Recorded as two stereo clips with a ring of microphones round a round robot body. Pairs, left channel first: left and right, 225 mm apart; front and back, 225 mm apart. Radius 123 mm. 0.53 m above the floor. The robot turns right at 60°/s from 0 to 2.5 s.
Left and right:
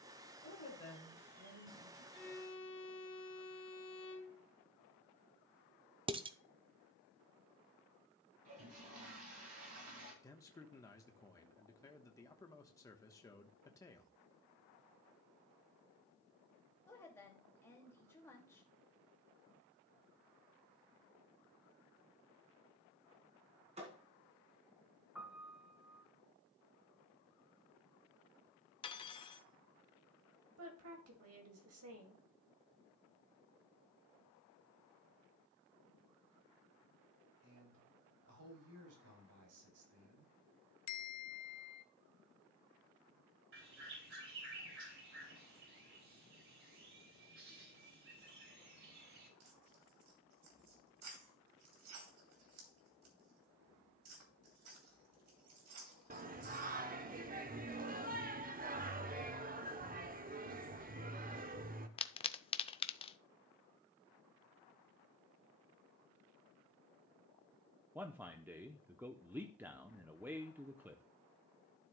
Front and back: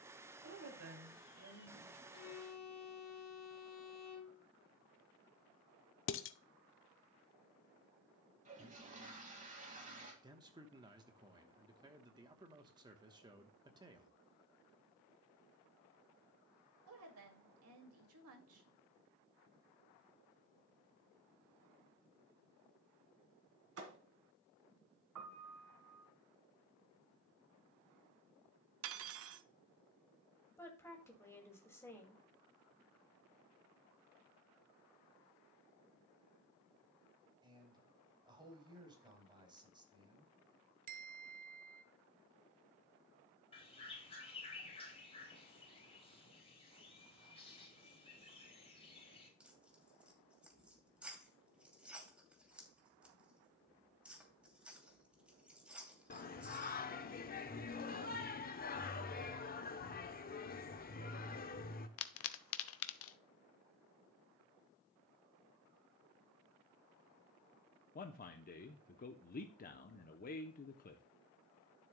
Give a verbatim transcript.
Dent scrutinized the coin and declared that the uppermost surface showed a tail. Go ahead then, and eat your lunch. But practically it is the same. And a whole year's gone by since then. One fine day, the goat leaped down and away to the cliff.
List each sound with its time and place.
0.4 s a woman speaking: 140° left, 5.5 m; by 2.0 s 125° right, 5.5 m
2.1 s a violin: straight ahead, 3.5 m; by 4.5 s 25° left, 3.5 m
6.1 s dishes clattering: 25° right, 0.7 m
8.4 s a toilet flushing: 125° right, 3 m
10.2 s a man speaking: 145° left, 1.0 m
16.9 s a woman speaking: 170° left, 2 m
23.8 s a thud: 155° right, 1.9 m
25.1 s a piano: 175° right, 2 m
28.8 s cutlery clinking: 160° left, 0.6 m
30.6 s a woman speaking: 80° right, 2.5 m
37.4 s a man speaking: 110° right, 4.5 m
40.9 s a bell: 120° left, 0.6 m
43.5 s a bird: 65° right, 3.5 m
49.4 s tearing paper: 95° right, 2.5 m
56.1 s singing: 45° right, 0.9 m
62.0 s a pop: 25° left, 0.6 m
68.0 s a man speaking: 15° right, 0.8 m